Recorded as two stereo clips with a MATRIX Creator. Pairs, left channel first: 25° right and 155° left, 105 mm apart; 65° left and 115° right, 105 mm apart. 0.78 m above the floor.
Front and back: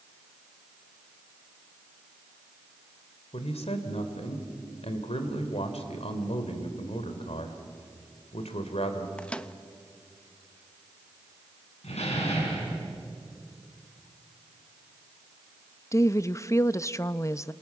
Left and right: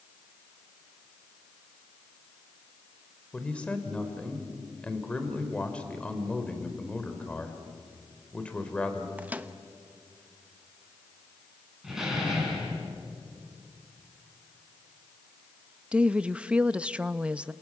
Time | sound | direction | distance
3.3 | a man speaking | 10° right | 2.5 m
9.2 | a microwave | 75° right | 0.7 m
11.8 | a door slam | 25° right | 6.5 m
15.9 | a woman speaking | 45° right | 0.5 m